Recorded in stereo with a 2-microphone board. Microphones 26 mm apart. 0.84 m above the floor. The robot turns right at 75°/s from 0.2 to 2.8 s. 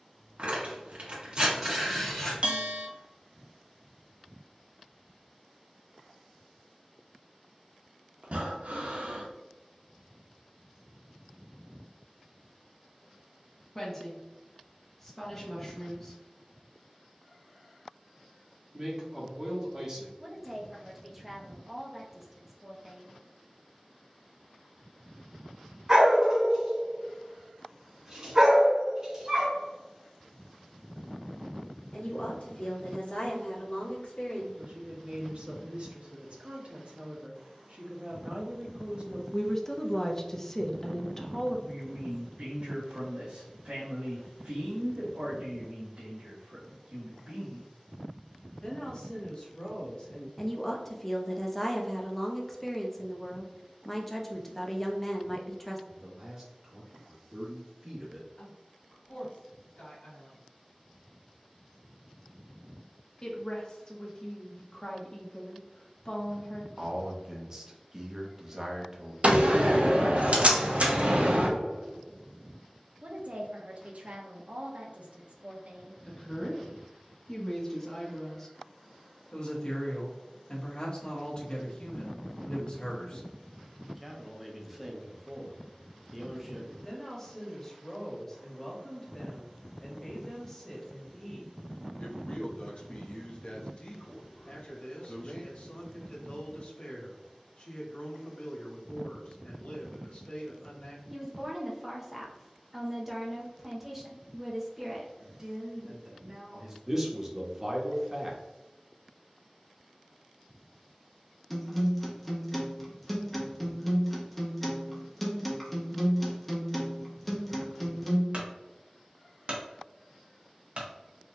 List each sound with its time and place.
0.4 s tearing paper: 55° right (ahead or behind), 1.4 m; by 2.3 s 25° left (ahead or behind), 1.4 m
2.4 s a bell: 45° right (ahead or behind), 0.7 m; by 2.9 s 65° right (ahead or behind), 0.7 m
8.2 s breathing: 80° right, 0.9 m
13.8 s a woman speaking: 15° left (ahead or behind), 0.8 m
18.7 s a man speaking: 25° right (ahead or behind), 1.0 m
20.2 s a woman speaking: 5° right (ahead or behind), 0.8 m
25.9 s a dog barking: 25° right (ahead or behind), 1.7 m
31.9 s a woman speaking: 70° left (ahead or behind), 1.5 m
34.6 s a woman speaking: 55° right (ahead or behind), 1.1 m
39.3 s a woman speaking: 15° left (ahead or behind), 0.5 m
41.7 s a man speaking: 60° right (ahead or behind), 1.5 m
48.6 s a woman speaking: 45° left (ahead or behind), 1.4 m
50.4 s a woman speaking: 10° left (ahead or behind), 0.7 m
55.9 s a man speaking: 30° right (ahead or behind), 1.3 m
58.4 s a woman speaking: 75° left (ahead or behind), 1.9 m
63.2 s a woman speaking: 30° left (ahead or behind), 1.1 m
66.8 s a man speaking: 20° right (ahead or behind), 0.7 m
69.2 s a door slam: 65° right (ahead or behind), 0.7 m
73.0 s a woman speaking: 65° right (ahead or behind), 0.8 m
76.1 s a woman speaking: 20° left (ahead or behind), 0.9 m
79.3 s a woman speaking: 45° left (ahead or behind), 1.3 m
83.9 s a man speaking: centre (ahead or behind), 0.7 m
86.8 s a woman speaking: 15° left (ahead or behind), 1.3 m
92.0 s a man speaking: 50° left (ahead or behind), 1.0 m
94.4 s a man speaking: 55° left (ahead or behind), 1.2 m
101.1 s a woman speaking: 5° right (ahead or behind), 0.6 m
105.2 s a man speaking: 20° right (ahead or behind), 0.9 m
106.9 s a man speaking: 15° right (ahead or behind), 1.0 m
111.5 s a guitar: 5° left (ahead or behind), 0.8 m
118.3 s a clunk: 50° right (ahead or behind), 1.0 m